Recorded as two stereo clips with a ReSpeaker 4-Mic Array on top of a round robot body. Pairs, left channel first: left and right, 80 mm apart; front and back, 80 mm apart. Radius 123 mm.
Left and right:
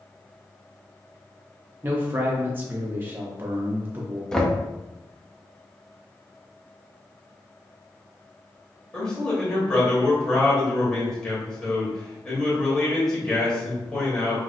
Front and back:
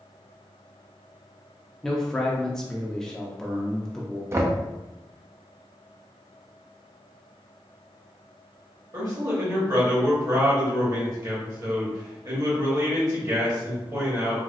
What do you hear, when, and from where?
1.8 s a man speaking: 75° right, 0.6 m
4.3 s knocking: 165° left, 0.7 m
8.9 s a man speaking: 160° left, 1.4 m